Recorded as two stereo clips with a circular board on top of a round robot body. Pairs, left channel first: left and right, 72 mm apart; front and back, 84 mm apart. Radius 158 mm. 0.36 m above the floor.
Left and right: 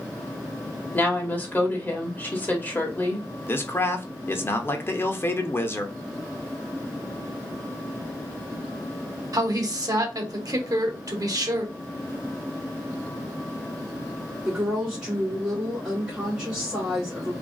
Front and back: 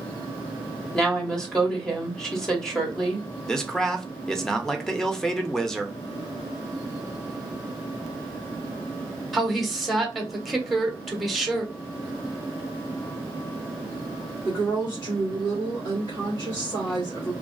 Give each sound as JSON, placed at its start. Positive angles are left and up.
{"t": 0.9, "sound": "a woman speaking", "azimuth_deg": 75, "distance_m": 1.5}
{"t": 3.5, "sound": "a man speaking", "azimuth_deg": 80, "distance_m": 1.0}
{"t": 9.3, "sound": "a woman speaking", "azimuth_deg": -90, "distance_m": 1.2}
{"t": 14.4, "sound": "a woman speaking", "azimuth_deg": -15, "distance_m": 1.8}